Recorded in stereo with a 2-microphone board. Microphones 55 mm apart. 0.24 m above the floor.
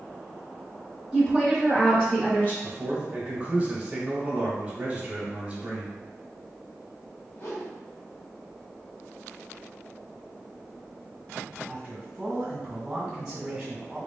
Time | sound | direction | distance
1.1 | a woman speaking | 10° right (ahead or behind) | 1.0 m
2.6 | a man speaking | 25° right (ahead or behind) | 1.0 m
7.3 | a whoosh | 45° left (ahead or behind) | 1.6 m
11.7 | a man speaking | 5° right (ahead or behind) | 1.5 m